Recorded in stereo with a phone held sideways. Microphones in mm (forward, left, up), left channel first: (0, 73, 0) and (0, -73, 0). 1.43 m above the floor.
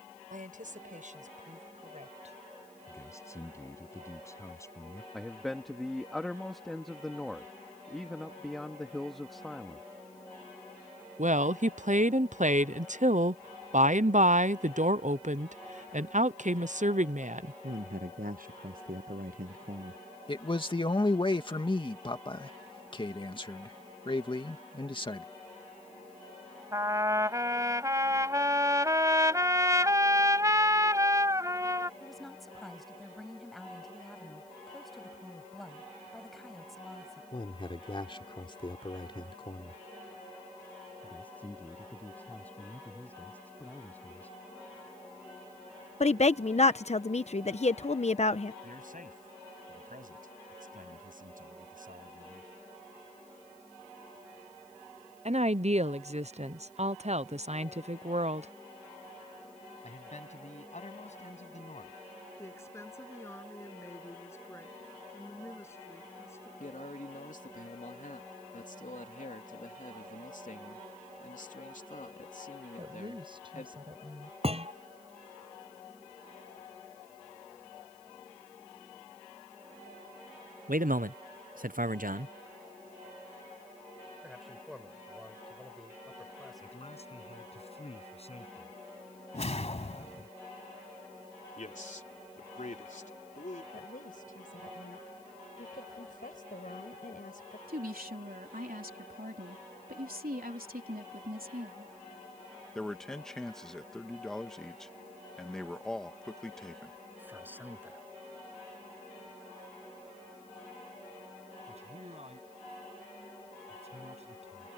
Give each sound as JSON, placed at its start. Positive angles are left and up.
{"t": 0.3, "sound": "a woman speaking", "side_deg": -65}
{"t": 2.9, "sound": "a man speaking", "side_deg": 20}
{"t": 5.1, "sound": "a man speaking", "side_deg": 0}
{"t": 11.2, "sound": "a woman speaking", "side_deg": -60}
{"t": 17.6, "sound": "a man speaking", "side_deg": -75}
{"t": 20.3, "sound": "a man speaking", "side_deg": 35}
{"t": 26.7, "sound": "a trumpet", "side_deg": -25}
{"t": 32.0, "sound": "a woman speaking", "side_deg": 0}
{"t": 37.3, "sound": "a man speaking", "side_deg": 35}
{"t": 41.0, "sound": "a man speaking", "side_deg": 10}
{"t": 46.0, "sound": "a woman speaking", "side_deg": 50}
{"t": 48.6, "sound": "a man speaking", "side_deg": -65}
{"t": 55.2, "sound": "a woman speaking", "side_deg": -50}
{"t": 59.8, "sound": "a man speaking", "side_deg": 50}
{"t": 62.4, "sound": "a woman speaking", "side_deg": 20}
{"t": 66.6, "sound": "a man speaking", "side_deg": 65}
{"t": 72.8, "sound": "a woman speaking", "side_deg": -35}
{"t": 74.4, "sound": "a thud", "side_deg": -45}
{"t": 80.7, "sound": "a man speaking", "side_deg": -70}
{"t": 84.2, "sound": "a man speaking", "side_deg": 0}
{"t": 86.6, "sound": "a man speaking", "side_deg": 45}
{"t": 89.3, "sound": "a whoosh", "side_deg": 50}
{"t": 91.6, "sound": "a man speaking", "side_deg": 60}
{"t": 93.7, "sound": "a woman speaking", "side_deg": 70}
{"t": 97.7, "sound": "a woman speaking", "side_deg": -85}
{"t": 102.8, "sound": "a man speaking", "side_deg": 5}
{"t": 107.2, "sound": "a man speaking", "side_deg": -15}
{"t": 111.7, "sound": "a man speaking", "side_deg": -50}